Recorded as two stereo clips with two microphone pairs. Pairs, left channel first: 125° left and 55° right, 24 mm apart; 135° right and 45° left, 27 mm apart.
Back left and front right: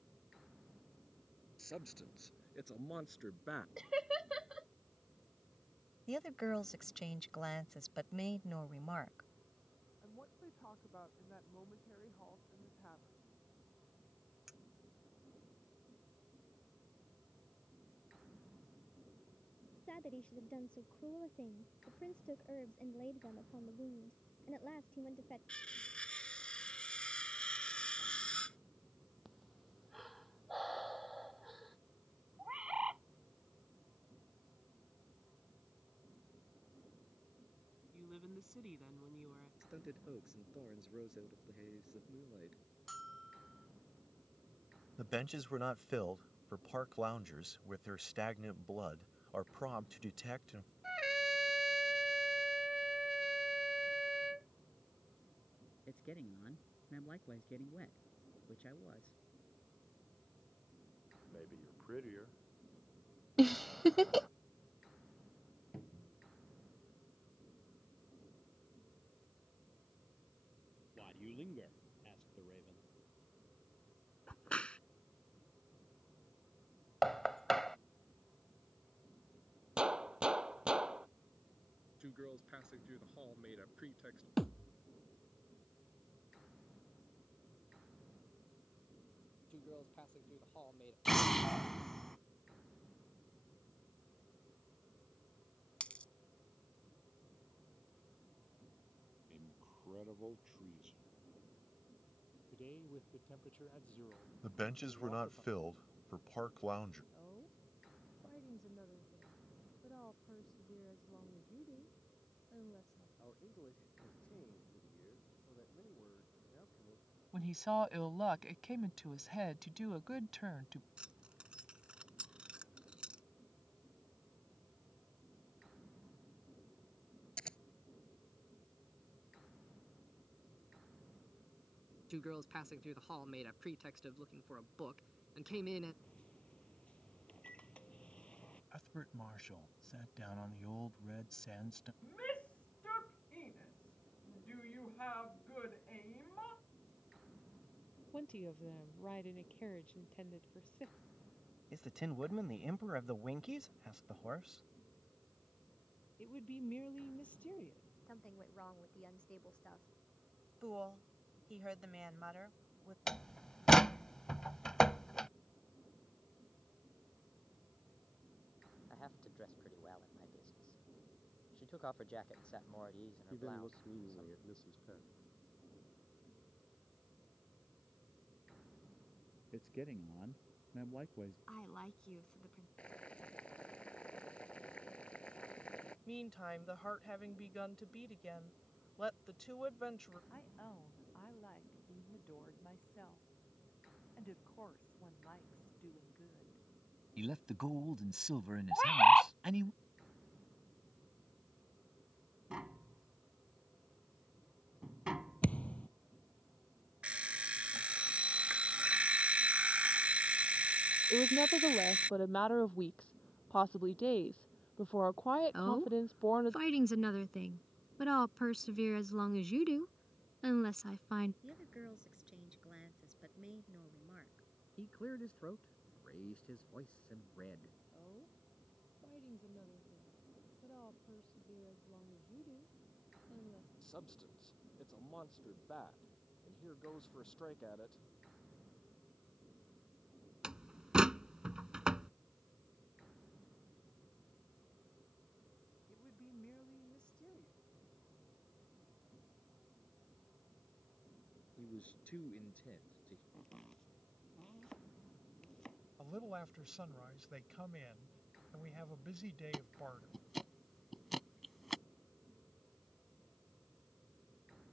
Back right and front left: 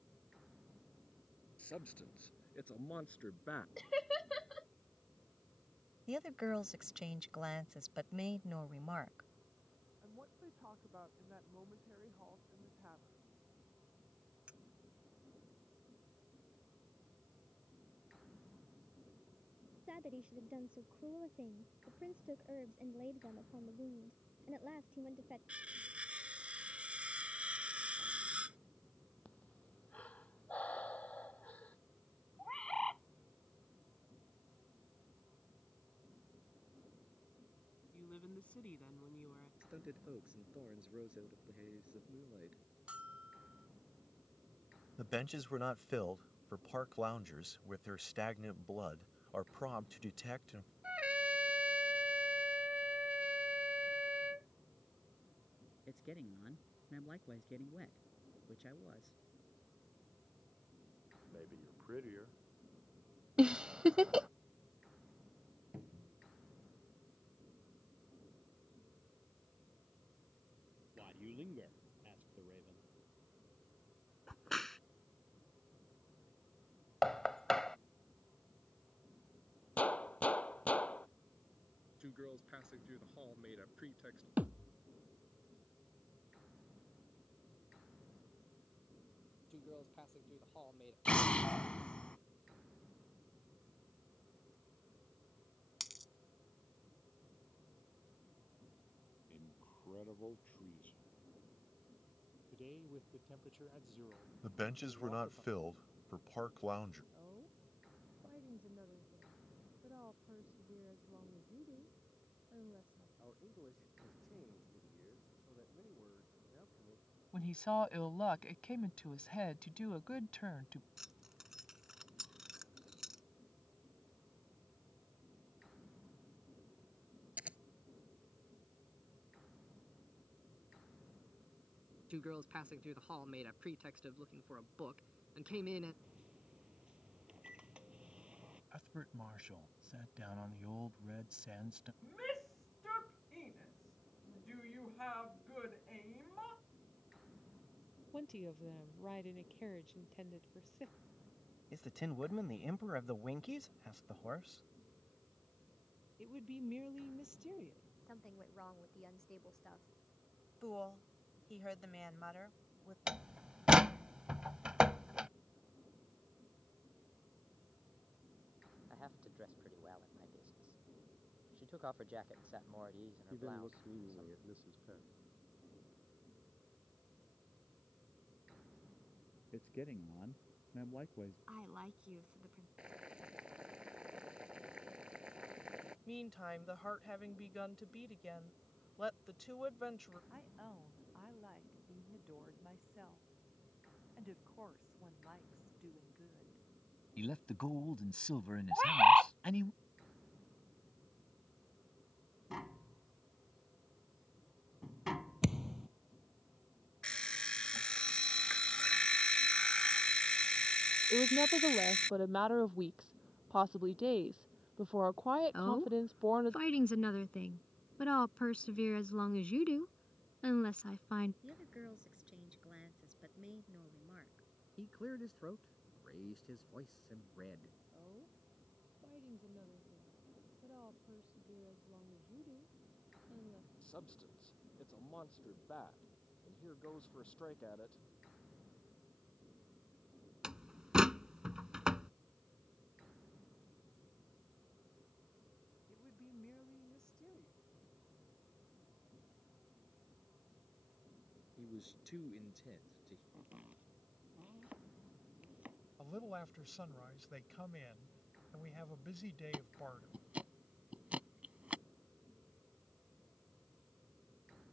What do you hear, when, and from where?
1.6 s a man speaking: 160° right; by 3.7 s 150° right
3.8 s laughter: 65° right
6.1 s a woman speaking: 75° left
10.0 s a woman speaking: 85° left
14.5 s a clink: 20° left
19.9 s a woman speaking: 90° left
25.5 s cutlery clinking: 80° left
29.2 s breathing: 150° right
32.4 s a bird: 80° right
37.9 s a woman speaking: 130° right
39.6 s a man speaking: 5° left
42.9 s a bell: 35° left
45.0 s a man speaking: 15° right
50.8 s a trumpet: 15° left
55.9 s a man speaking: 145° left
61.3 s a man speaking: 30° left
63.4 s a giggle: 35° left
65.7 s a cupboard door: 55° left
71.0 s a man speaking: 55° left
74.3 s a crack: 150° left
77.0 s knocking: straight behind
79.8 s a gunshot: 105° right
82.0 s a man speaking: 10° right
84.4 s a thud: 40° left
89.5 s a man speaking: 155° left
91.0 s an explosion: 165° right
95.8 s a dropped coin: 135° left
99.3 s a man speaking: 120° right
102.5 s a man speaking: 135° left
104.4 s a man speaking: 140° left
107.1 s a woman speaking: 45° left
113.2 s a man speaking: 140° left
117.3 s a woman speaking: 130° right
121.0 s keys jangling: 20° right
127.4 s scissors: 80° left
132.1 s a man speaking: 15° left
136.0 s a microwave: 95° left
138.7 s a man speaking: 65° left
142.0 s a shout: 145° left
148.1 s a woman speaking: 150° left
151.7 s a man speaking: 25° right
156.2 s a woman speaking: 115° left
158.1 s a woman speaking: 165° left
160.6 s a woman speaking: 55° right
163.1 s a door slam: 75° left
168.9 s a man speaking: 80° left
173.3 s a man speaking: 65° left
179.5 s a man speaking: 150° right
181.5 s a woman speaking: 85° left
182.8 s boiling: 95° left
186.1 s a woman speaking: 155° left
190.3 s a woman speaking: 115° left
197.2 s a man speaking: 110° right
198.7 s a bird: 85° left
202.5 s tapping: 20° right
205.4 s a thud: 120° left
207.0 s an alarm clock: 80° right
211.1 s a woman speaking: 100° left
215.5 s a woman speaking: 165° right
221.4 s a woman speaking: 5° right
224.8 s a man speaking: 150° left
227.9 s a woman speaking: 75° left
233.8 s a man speaking: 175° right
240.4 s a door slam: 10° right
245.9 s a woman speaking: 165° left
251.6 s a man speaking: 130° left
253.3 s chopping: 65° left
256.0 s a man speaking: 40° right
259.5 s ticking: 35° left